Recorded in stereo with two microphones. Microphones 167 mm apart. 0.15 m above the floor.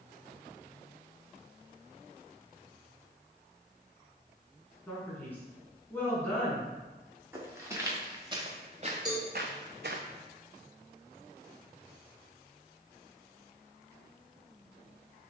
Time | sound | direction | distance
4.9 | a man speaking | 10° left (ahead or behind) | 1.6 m
7.3 | footsteps | 15° right (ahead or behind) | 1.2 m
9.1 | a cowbell | 20° right (ahead or behind) | 1.3 m